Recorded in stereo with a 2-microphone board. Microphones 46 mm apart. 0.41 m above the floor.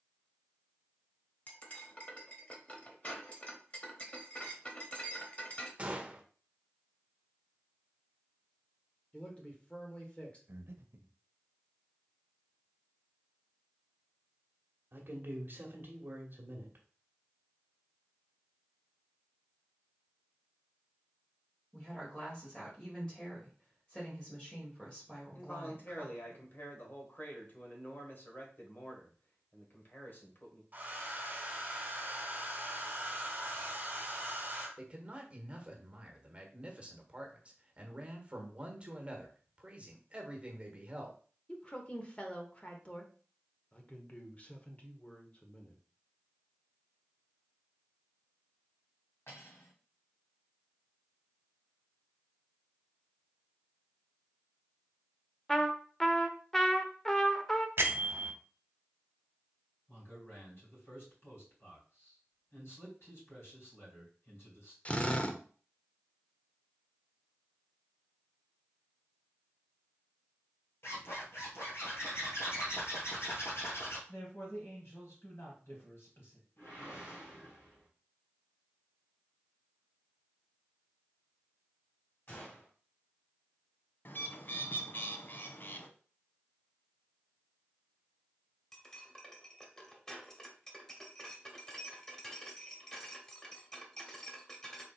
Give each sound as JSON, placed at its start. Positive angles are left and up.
{"t": 1.5, "sound": "cutlery clinking", "side_deg": 30, "distance_m": 0.9}
{"t": 5.8, "sound": "a gunshot", "side_deg": -25, "distance_m": 0.7}
{"t": 9.1, "sound": "a man speaking", "side_deg": 30, "distance_m": 1.2}
{"t": 10.5, "sound": "breathing", "side_deg": -65, "distance_m": 0.6}
{"t": 14.9, "sound": "a man speaking", "side_deg": -55, "distance_m": 1.2}
{"t": 21.7, "sound": "a woman speaking", "side_deg": 20, "distance_m": 1.7}
{"t": 25.3, "sound": "a man speaking", "side_deg": 45, "distance_m": 1.5}
{"t": 30.7, "sound": "a hair dryer", "side_deg": -35, "distance_m": 1.6}
{"t": 34.8, "sound": "a man speaking", "side_deg": -25, "distance_m": 1.1}
{"t": 41.5, "sound": "a woman speaking", "side_deg": 30, "distance_m": 1.0}
{"t": 43.7, "sound": "a man speaking", "side_deg": 30, "distance_m": 0.9}
{"t": 49.3, "sound": "cutlery clinking", "side_deg": 65, "distance_m": 1.8}
{"t": 55.5, "sound": "a trumpet", "side_deg": 10, "distance_m": 0.5}
{"t": 57.8, "sound": "a bell", "side_deg": -60, "distance_m": 0.8}
{"t": 59.9, "sound": "a man speaking", "side_deg": 60, "distance_m": 3.5}
{"t": 64.8, "sound": "a drill", "side_deg": 30, "distance_m": 0.5}
{"t": 70.8, "sound": "a zipper", "side_deg": 65, "distance_m": 2.0}
{"t": 74.1, "sound": "a man speaking", "side_deg": 65, "distance_m": 2.5}
{"t": 76.6, "sound": "a whoosh", "side_deg": 65, "distance_m": 3.0}
{"t": 82.3, "sound": "a gunshot", "side_deg": 55, "distance_m": 2.5}
{"t": 84.0, "sound": "a bird", "side_deg": 50, "distance_m": 0.5}
{"t": 88.7, "sound": "cutlery clinking", "side_deg": 15, "distance_m": 1.0}